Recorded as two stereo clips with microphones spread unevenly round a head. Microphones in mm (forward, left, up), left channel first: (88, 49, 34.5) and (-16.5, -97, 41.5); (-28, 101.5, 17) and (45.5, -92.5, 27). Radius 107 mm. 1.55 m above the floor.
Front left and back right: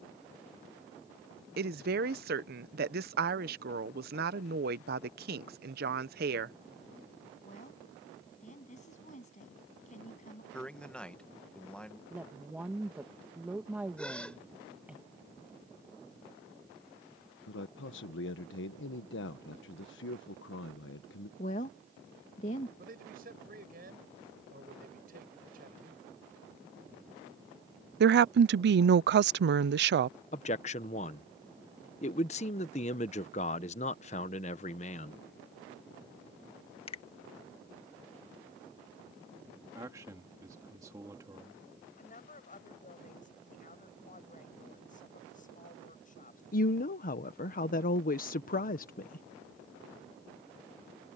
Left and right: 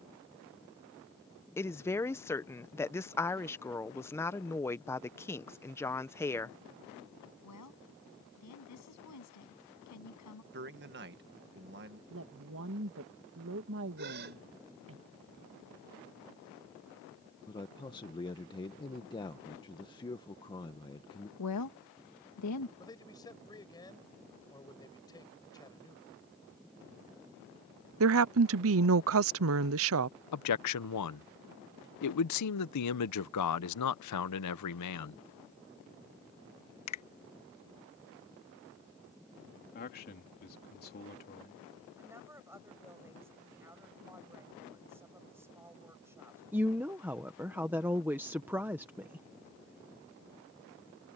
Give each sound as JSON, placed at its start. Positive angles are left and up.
{"t": 1.6, "sound": "a woman speaking", "azimuth_deg": -170}
{"t": 7.4, "sound": "a woman speaking", "azimuth_deg": 115}
{"t": 10.5, "sound": "a man speaking", "azimuth_deg": -30}
{"t": 12.1, "sound": "a woman speaking", "azimuth_deg": -45}
{"t": 14.0, "sound": "a gasp", "azimuth_deg": -30}
{"t": 17.5, "sound": "a man speaking", "azimuth_deg": 40}
{"t": 21.4, "sound": "a woman speaking", "azimuth_deg": 115}
{"t": 22.8, "sound": "a man speaking", "azimuth_deg": -175}
{"t": 28.0, "sound": "a woman speaking", "azimuth_deg": -95}
{"t": 30.3, "sound": "a man speaking", "azimuth_deg": 115}
{"t": 36.9, "sound": "a finger snap", "azimuth_deg": 120}
{"t": 39.7, "sound": "a man speaking", "azimuth_deg": 160}
{"t": 42.0, "sound": "a woman speaking", "azimuth_deg": 10}
{"t": 46.5, "sound": "a woman speaking", "azimuth_deg": 10}